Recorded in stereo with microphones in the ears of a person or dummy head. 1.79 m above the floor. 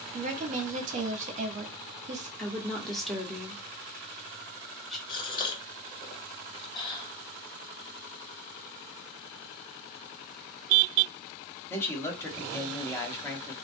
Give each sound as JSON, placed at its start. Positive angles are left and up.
{"t": 0.1, "sound": "a woman speaking", "side_deg": -40, "distance_m": 0.9}
{"t": 2.4, "sound": "a woman speaking", "side_deg": 0, "distance_m": 0.9}
{"t": 5.1, "sound": "a gasp", "side_deg": 25, "distance_m": 0.8}
{"t": 11.7, "sound": "a man speaking", "side_deg": 15, "distance_m": 1.0}